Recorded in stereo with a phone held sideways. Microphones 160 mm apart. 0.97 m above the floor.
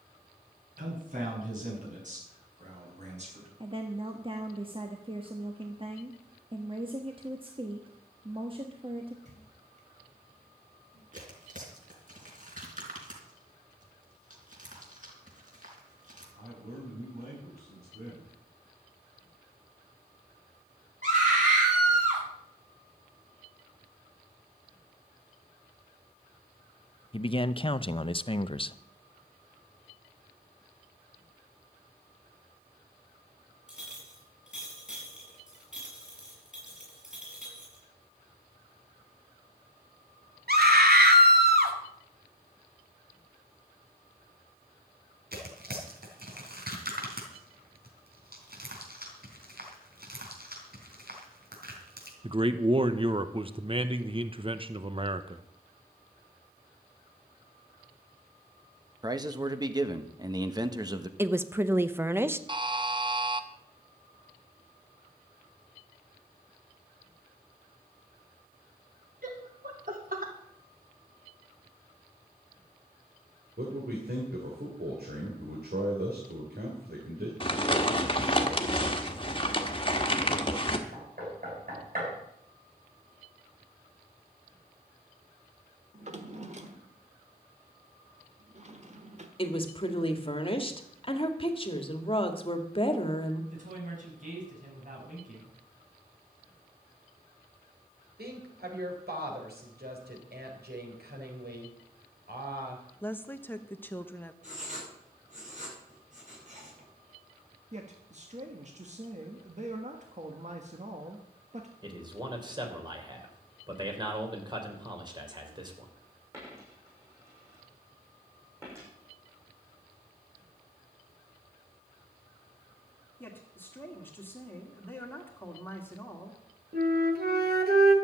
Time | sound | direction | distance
0.8 | a man speaking | 55° right (ahead or behind) | 7 m
3.6 | a woman speaking | 35° right (ahead or behind) | 1.2 m
9.2 | a squeak | 45° right (ahead or behind) | 3.5 m
11.1 | tearing paper | 55° right (ahead or behind) | 3.5 m
16.4 | a man speaking | 45° right (ahead or behind) | 7 m
21.0 | a scream | 50° right (ahead or behind) | 9 m
27.1 | a man speaking | 35° left (ahead or behind) | 0.6 m
33.7 | a clink | 5° right (ahead or behind) | 7 m
40.5 | a scream | 80° right | 2.5 m
45.3 | tearing paper | 75° right (ahead or behind) | 3 m
52.2 | a man speaking | 35° right (ahead or behind) | 0.8 m
59.0 | a man speaking | 25° right (ahead or behind) | 1.0 m
61.2 | a woman speaking | 15° right (ahead or behind) | 0.7 m
62.5 | a buzzer | 30° right (ahead or behind) | 0.8 m
69.2 | laughter | 60° right (ahead or behind) | 3.5 m
73.6 | a man speaking | 85° right | 3 m
77.4 | crumpling | 35° left (ahead or behind) | 1.3 m
80.9 | knocking | 60° right (ahead or behind) | 7.5 m
85.9 | a drawer | 45° right (ahead or behind) | 1.4 m
89.4 | a woman speaking | 35° left (ahead or behind) | 1.6 m
93.5 | a woman speaking | 55° right (ahead or behind) | 6.5 m
98.2 | a woman speaking | 85° right | 4 m
103.0 | a woman speaking | 10° left (ahead or behind) | 1.0 m
104.4 | writing | 50° right (ahead or behind) | 10 m
107.7 | a man speaking | 45° right (ahead or behind) | 1.3 m
111.8 | a man speaking | 30° right (ahead or behind) | 3 m
116.3 | a dropped coin | 15° right (ahead or behind) | 7 m
123.2 | a man speaking | 10° left (ahead or behind) | 1.9 m
126.7 | a flute | 75° right (ahead or behind) | 1.8 m